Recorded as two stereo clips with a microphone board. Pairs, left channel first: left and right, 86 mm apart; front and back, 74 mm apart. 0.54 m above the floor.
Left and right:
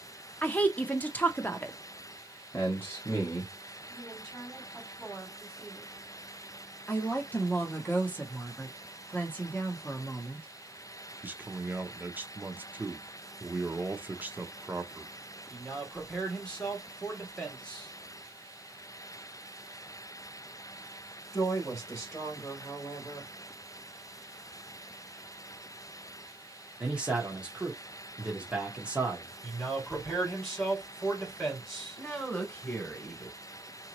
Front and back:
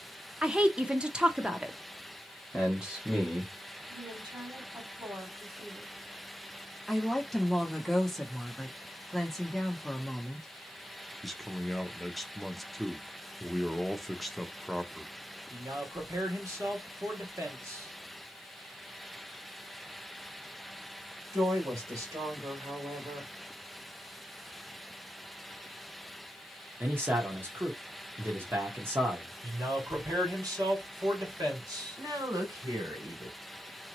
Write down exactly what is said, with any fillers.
I hate even to talk about it. And me. I liked him long ago, said Margaret, glancing down for a moment. He's coming out next month, too. We are all fixed up proper. He now prepared himself for defense. Joy was the stronger, however. Then he sat on his croup and did his back and side. He now prepared himself for defense. Now look here, Edith.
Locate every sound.
0.4 s a woman speaking: 125° left, 0.6 m
2.5 s a man speaking: 110° left, 1.1 m
3.9 s a woman speaking: 170° left, 1.7 m
6.9 s a woman speaking: 85° left, 0.9 m
11.2 s a man speaking: 90° right, 0.6 m
15.5 s a man speaking: 165° left, 1.8 m
21.3 s a woman speaking: 150° left, 1.9 m
26.8 s a man speaking: 160° right, 1.1 m
29.4 s a man speaking: 175° left, 2.5 m
32.0 s a woman speaking: 165° left, 2.5 m